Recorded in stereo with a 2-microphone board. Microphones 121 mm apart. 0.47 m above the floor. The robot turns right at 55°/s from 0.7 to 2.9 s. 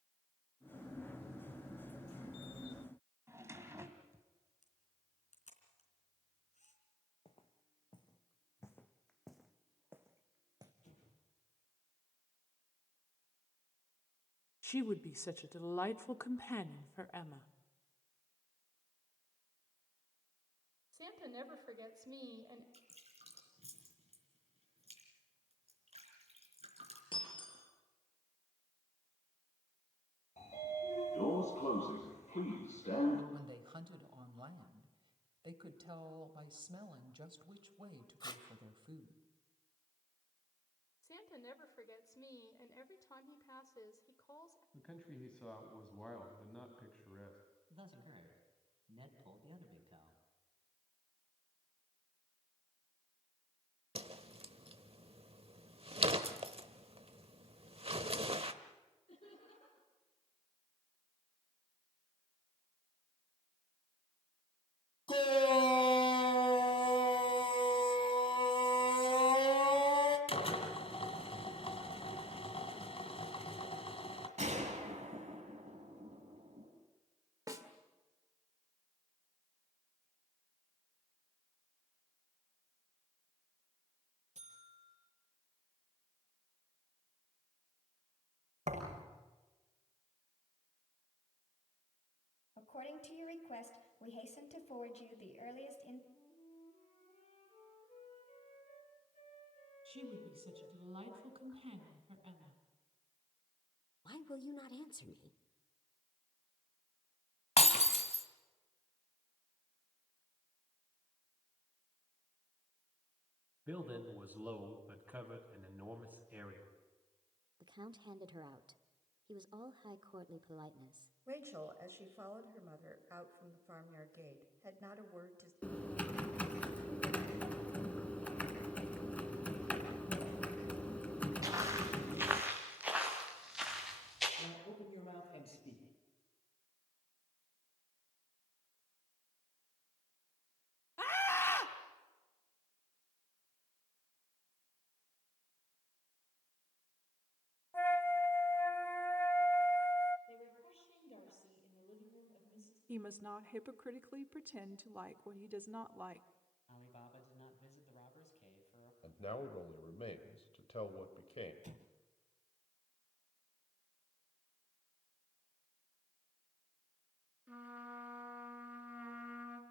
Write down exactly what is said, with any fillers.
She would be such a delightful companion for Emma. Santa never forgets me, and... Doors closing. Please stand. When they hunted on land, they could tell by smelling just which way to go for their food. Santa never forgets me, and every time he passes, he calls... The country he saw was wild, but not picturesque. Thus heard. Ned pulled the other big toe. According to your request, we hasten to forward you the earliest in... She would be such a delightful companion for Emma. Why will you not answer me? Building was low but covered an enormous area. The Count handed her out. He was all high courtly politeness. Rachel, as she followed her mother out from the farmyard gate, had not a word to say. Now open your mouth and speak. He must not hypocritically pretend to like what he does not like. Ali Baba did not visit the robber's cave for a... And now it only remains to tell what became.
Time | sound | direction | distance
3.3 | a drawer | 20° right (ahead or behind) | 2 m
4.6 | a camera shutter | 80° left | 3.5 m
7.2 | footsteps | 55° left (ahead or behind) | 2.0 m
10.8 | an explosion | 90° left | 7.5 m
14.6 | a woman speaking | 20° left (ahead or behind) | 0.7 m
20.9 | a woman speaking | 35° right (ahead or behind) | 2 m
22.7 | dripping | 60° right (ahead or behind) | 3.5 m
27.1 | breaking glass | 45° left (ahead or behind) | 5.5 m
30.4 | a sliding door | 75° left (ahead or behind) | 5 m
33.3 | a woman speaking | 40° right (ahead or behind) | 2.0 m
38.2 | tape being pulled | 40° left (ahead or behind) | 1.6 m
41.0 | a woman speaking | 30° left (ahead or behind) | 1.5 m
44.7 | a man speaking | 10° left (ahead or behind) | 2.5 m
47.7 | a man speaking | 50° right (ahead or behind) | 3.5 m
54.0 | a whoosh | 55° right (ahead or behind) | 1.2 m
59.1 | laughter | 65° left (ahead or behind) | 8 m
65.1 | a shout | 45° left (ahead or behind) | 3 m
70.3 | a drill | 55° left (ahead or behind) | 2 m
74.4 | a gunshot | 75° right (ahead or behind) | 4.5 m
77.5 | a snare drum | 30° right (ahead or behind) | 1.9 m
84.3 | a buzzer | 75° right (ahead or behind) | 5 m
88.7 | a thud | 70° right (ahead or behind) | 6.5 m
92.6 | a woman speaking | 70° left (ahead or behind) | 2.5 m
96.1 | a flute | 70° left (ahead or behind) | 8 m
99.8 | a woman speaking | 55° right (ahead or behind) | 5 m
104.0 | a woman speaking | 40° left (ahead or behind) | 1.0 m
107.6 | breaking glass | 65° left (ahead or behind) | 2 m
113.7 | a man speaking | 15° right (ahead or behind) | 2.5 m
117.6 | a woman speaking | 40° right (ahead or behind) | 0.9 m
121.3 | a woman speaking | 20° right (ahead or behind) | 2.5 m
125.6 | typing on a keyboard | 10° left (ahead or behind) | 1.9 m
131.4 | footsteps | 30° right (ahead or behind) | 4.5 m
134.4 | a man speaking | 55° left (ahead or behind) | 7 m
141.0 | a scream | 20° left (ahead or behind) | 1.4 m
147.7 | a flute | 15° left (ahead or behind) | 0.9 m
150.3 | a woman speaking | 60° left (ahead or behind) | 9 m
152.9 | a woman speaking | 15° right (ahead or behind) | 0.8 m
156.7 | a man speaking | 70° left (ahead or behind) | 3 m
159.0 | a man speaking | 60° left (ahead or behind) | 1.9 m
161.6 | an explosion | 90° right | 1.0 m
167.5 | a trumpet | 15° right (ahead or behind) | 3 m